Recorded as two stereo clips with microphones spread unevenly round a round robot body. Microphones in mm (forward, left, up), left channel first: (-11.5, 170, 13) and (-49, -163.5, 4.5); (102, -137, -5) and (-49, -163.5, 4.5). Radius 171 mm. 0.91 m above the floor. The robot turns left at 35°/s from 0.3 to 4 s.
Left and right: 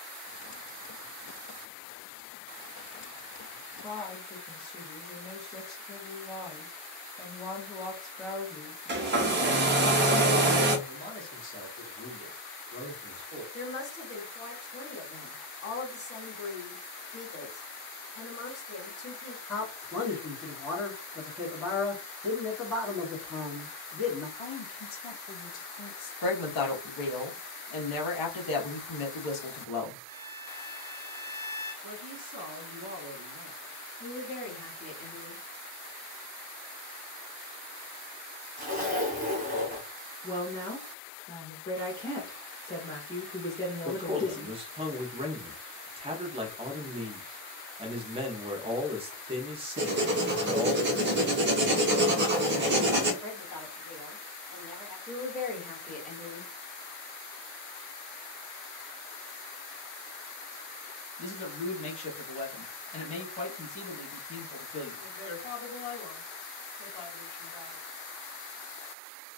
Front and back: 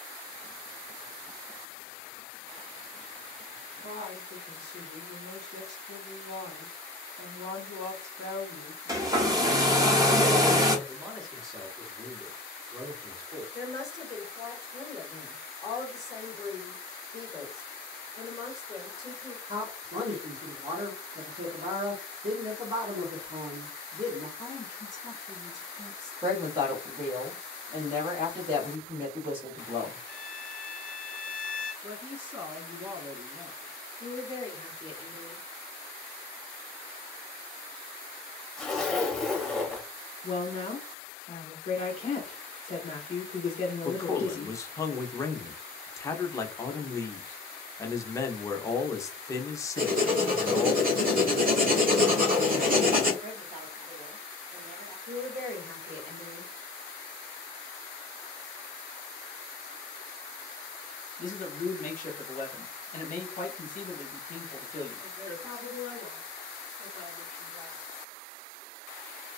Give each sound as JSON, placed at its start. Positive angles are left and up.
{"t": 3.8, "sound": "a woman speaking", "azimuth_deg": 165, "distance_m": 0.9}
{"t": 8.9, "sound": "a hair dryer", "azimuth_deg": -130, "distance_m": 0.5}
{"t": 10.9, "sound": "a man speaking", "azimuth_deg": 145, "distance_m": 1.3}
{"t": 13.5, "sound": "a woman speaking", "azimuth_deg": 145, "distance_m": 1.5}
{"t": 19.5, "sound": "a man speaking", "azimuth_deg": 170, "distance_m": 1.2}
{"t": 24.4, "sound": "a woman speaking", "azimuth_deg": 80, "distance_m": 1.0}
{"t": 26.2, "sound": "a woman speaking", "azimuth_deg": 110, "distance_m": 1.0}
{"t": 30.1, "sound": "a violin", "azimuth_deg": -60, "distance_m": 0.8}
{"t": 31.8, "sound": "a woman speaking", "azimuth_deg": -100, "distance_m": 1.0}
{"t": 34.0, "sound": "a woman speaking", "azimuth_deg": 25, "distance_m": 1.0}
{"t": 38.6, "sound": "a zipper", "azimuth_deg": -70, "distance_m": 0.9}
{"t": 40.2, "sound": "a woman speaking", "azimuth_deg": 5, "distance_m": 0.6}
{"t": 43.9, "sound": "a man speaking", "azimuth_deg": -40, "distance_m": 0.5}
{"t": 49.8, "sound": "writing", "azimuth_deg": -155, "distance_m": 0.8}
{"t": 53.2, "sound": "a woman speaking", "azimuth_deg": 170, "distance_m": 1.3}
{"t": 55.1, "sound": "a woman speaking", "azimuth_deg": 175, "distance_m": 1.4}
{"t": 61.2, "sound": "a man speaking", "azimuth_deg": 15, "distance_m": 0.7}
{"t": 65.0, "sound": "a woman speaking", "azimuth_deg": 95, "distance_m": 1.3}